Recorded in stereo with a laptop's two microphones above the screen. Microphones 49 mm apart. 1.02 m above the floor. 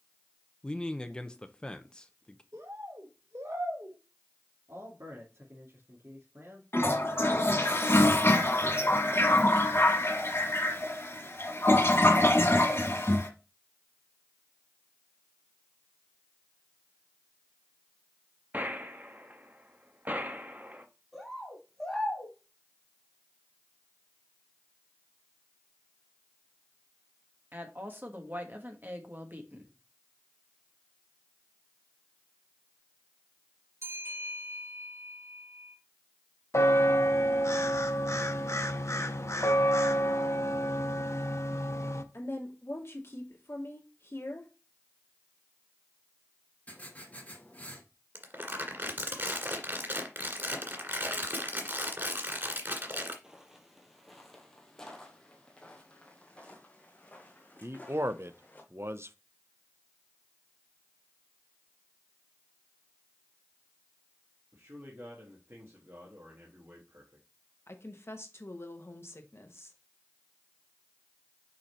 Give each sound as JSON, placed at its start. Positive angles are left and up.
{"t": 0.6, "sound": "a man speaking", "side_deg": 20, "distance_m": 0.5}
{"t": 2.5, "sound": "a bird", "side_deg": -75, "distance_m": 1.4}
{"t": 4.7, "sound": "a man speaking", "side_deg": -55, "distance_m": 2.5}
{"t": 6.7, "sound": "a toilet flushing", "side_deg": 60, "distance_m": 1.5}
{"t": 18.5, "sound": "a gunshot", "side_deg": -40, "distance_m": 0.7}
{"t": 21.1, "sound": "a bird", "side_deg": -5, "distance_m": 2.5}
{"t": 27.5, "sound": "a woman speaking", "side_deg": -40, "distance_m": 1.2}
{"t": 33.8, "sound": "a bell", "side_deg": -70, "distance_m": 4.0}
{"t": 36.5, "sound": "a bell", "side_deg": 70, "distance_m": 0.6}
{"t": 42.1, "sound": "a woman speaking", "side_deg": 65, "distance_m": 2.0}
{"t": 46.7, "sound": "writing", "side_deg": 30, "distance_m": 1.9}
{"t": 48.1, "sound": "crumpling", "side_deg": -50, "distance_m": 1.9}
{"t": 53.2, "sound": "footsteps", "side_deg": -15, "distance_m": 1.2}
{"t": 57.6, "sound": "a man speaking", "side_deg": -60, "distance_m": 0.5}
{"t": 64.5, "sound": "a man speaking", "side_deg": -60, "distance_m": 1.5}
{"t": 67.7, "sound": "a woman speaking", "side_deg": 65, "distance_m": 1.1}